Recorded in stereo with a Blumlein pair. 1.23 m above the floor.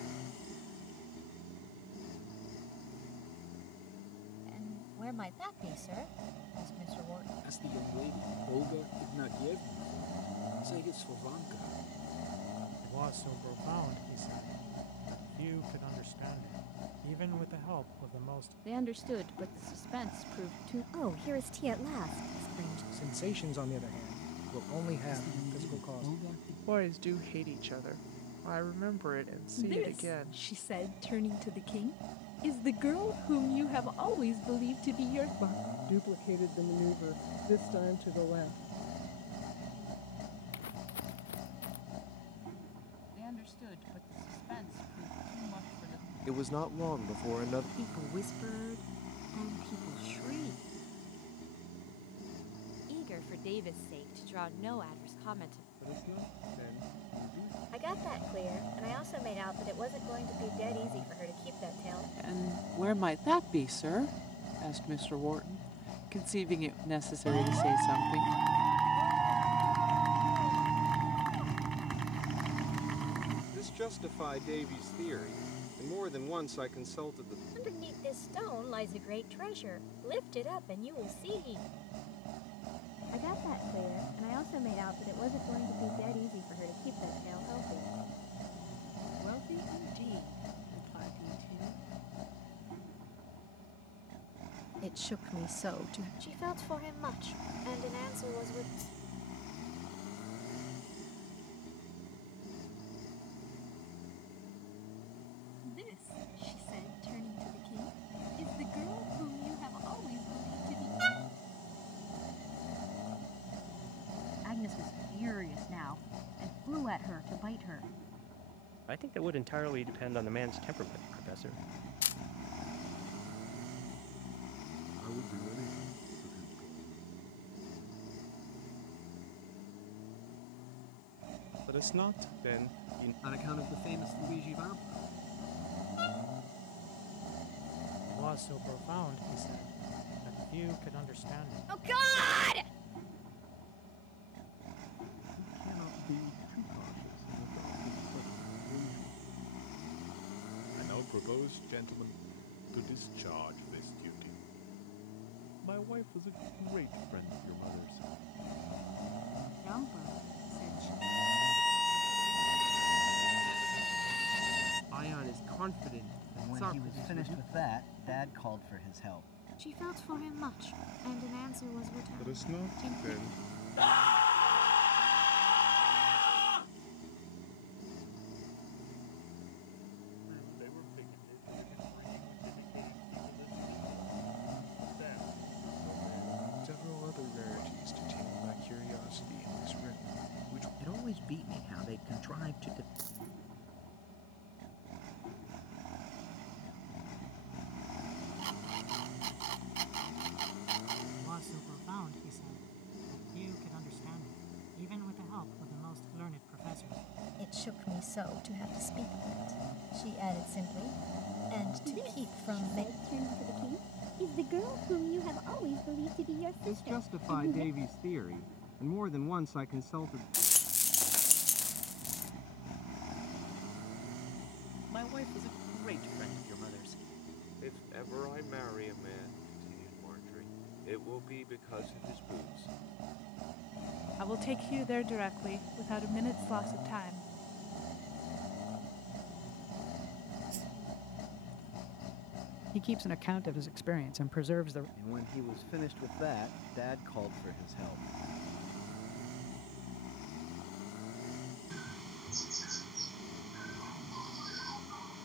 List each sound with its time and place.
4.5 s a woman speaking: 10° left; by 7.3 s 15° right
7.4 s a man speaking: 55° left
12.8 s a man speaking: 60° right
18.6 s a woman speaking: 20° right
20.9 s a woman speaking: 25° right
22.9 s a man speaking: 25° left
25.1 s a man speaking: 50° left
26.7 s a woman speaking: 50° right
29.6 s a woman speaking: 35° left
35.4 s a woman speaking: 60° left
40.5 s footsteps: 65° left
43.1 s a woman speaking: 15° left
46.3 s a man speaking: 10° left
47.8 s a woman speaking: 10° left
52.9 s a woman speaking: 50° left
55.8 s a man speaking: 65° left
57.7 s a woman speaking: 15° right
62.2 s a woman speaking: 5° right
67.3 s a clap: 20° right
73.5 s a man speaking: 5° right
77.5 s a woman speaking: 35° left
83.1 s a woman speaking: 55° left
89.2 s a woman speaking: 60° left
94.8 s a woman speaking: straight ahead
96.2 s a woman speaking: 25° left
98.8 s a whoosh: 30° left
105.6 s a woman speaking: 10° left
111.0 s a violin: 15° right
114.4 s a woman speaking: 5° right
118.9 s a man speaking: 40° right
122.0 s a camera shutter: 65° left
125.0 s a man speaking: 5° right
131.7 s a man speaking: 65° right
133.2 s a man speaking: 35° left
136.0 s a violin: 50° left
138.1 s a man speaking: 50° left
141.7 s a shout: 20° right
145.4 s a man speaking: 65° left
150.7 s a man speaking: 70° left
155.6 s a man speaking: 70° left
159.6 s a woman speaking: 35° left
161.0 s a violin: 5° left
164.9 s a man speaking: 25° right
166.4 s a man speaking: 45° left
169.6 s a woman speaking: 15° left
172.2 s a man speaking: 15° left
173.8 s a scream: 70° left
180.3 s a man speaking: 65° left
186.6 s a man speaking: 40° left
190.8 s a man speaking: 10° left
193.0 s a dropped coin: 20° right
198.4 s an alarm clock: 50° right
201.2 s a man speaking: 30° right
207.4 s a woman speaking: 5° left
211.8 s a woman speaking: 30° right
216.7 s a man speaking: 20° left
220.3 s a rattle: 10° left
224.9 s a man speaking: 45° left
227.6 s a man speaking: 40° left
234.2 s a woman speaking: 15° left
240.5 s a whoosh: 50° right
242.7 s a man speaking: 30° left
245.0 s a man speaking: 50° left
251.7 s a bird: 10° right